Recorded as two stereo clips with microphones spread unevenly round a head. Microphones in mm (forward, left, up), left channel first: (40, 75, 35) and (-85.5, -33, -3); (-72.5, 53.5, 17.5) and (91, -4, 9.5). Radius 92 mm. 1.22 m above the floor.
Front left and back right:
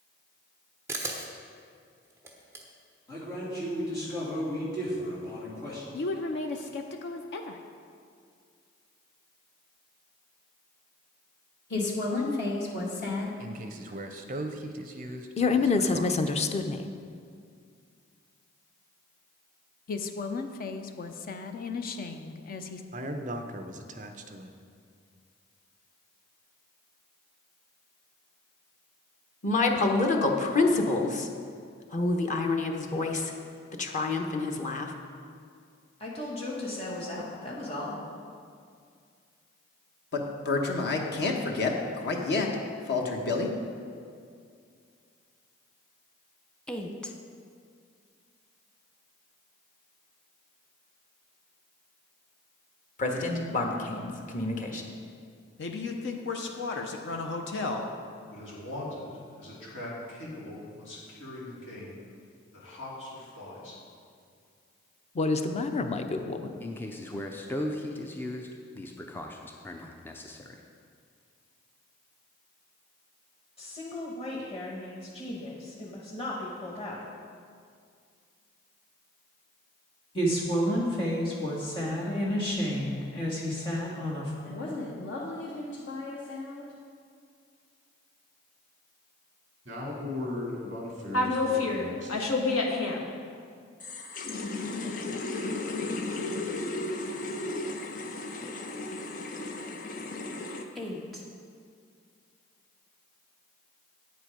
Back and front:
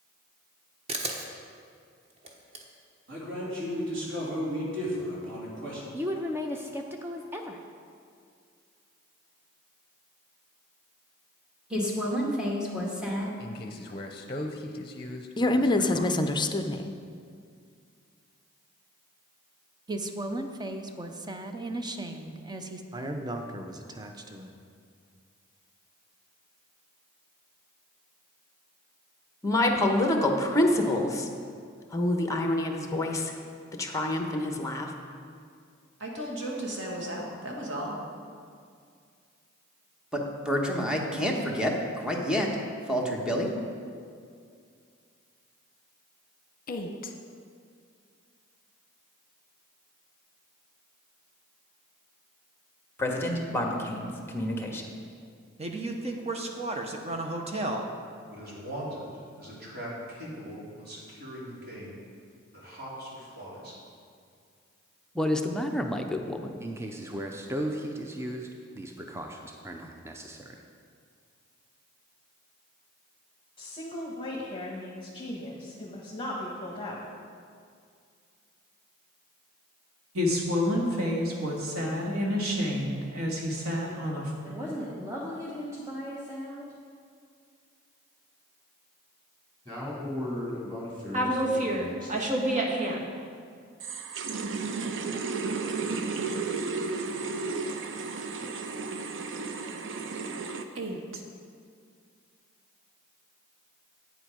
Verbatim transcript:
I grant you we discover we differ upon a question. You would remain as skeptical as ever. His swollen face was sad. In cases where stove heat is used... Your Eminence has misunderstood me. His swollen face was sad and ashamed as he... Iron Doctor was attached to it. My political principles. Oh, the irony of his voice, the triumph in his laugh. I told Joe to say I was out, that was all. But Bertram, I can't forget, quite yet, faltered Billy. Eight. President Barbicane's communication. Maybe you think we're squatters that run a hotel. What is wanted is a trap capable of securing the game that hops or flies. What is the matter, my good woman? In cases where stove heat is used, these precautions are not necessary. Single white hair means genius. It must not be pulled out. His swollen face was sad and ashamed as he sat on a... Wasn't it lovely of him to buy us out? Now a word about affairs. Have no fear. I shall be at hand. Eight.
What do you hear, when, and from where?
0.9 s a camera shutter: 70° right, 1.0 m
3.1 s a man speaking: 35° right, 3 m
5.9 s a woman speaking: 60° left, 0.6 m
11.7 s a woman speaking: 65° left, 2 m
13.4 s a man speaking: 140° right, 0.6 m
15.4 s a woman speaking: 95° left, 0.7 m
19.9 s a woman speaking: 30° left, 0.7 m
22.9 s a man speaking: 90° right, 0.6 m
29.4 s a woman speaking: 85° left, 1.0 m
36.0 s a woman speaking: 25° right, 1.8 m
40.1 s a man speaking: 65° left, 1.3 m
46.7 s a woman speaking: 135° left, 0.9 m
53.0 s a man speaking: 85° left, 1.4 m
55.6 s a man speaking: 30° left, 0.9 m
58.3 s a man speaking: 10° left, 3 m
65.2 s a man speaking: 70° left, 0.6 m
66.6 s a man speaking: 50° right, 0.5 m
73.6 s a woman speaking: 100° left, 1.4 m
80.2 s a woman speaking: 25° right, 1.9 m
84.5 s a woman speaking: 50° left, 1.3 m
89.7 s a man speaking: 90° right, 2.5 m
91.1 s a woman speaking: 30° left, 1.6 m
93.8 s a running tap: 5° right, 0.6 m
100.8 s a woman speaking: 45° right, 1.1 m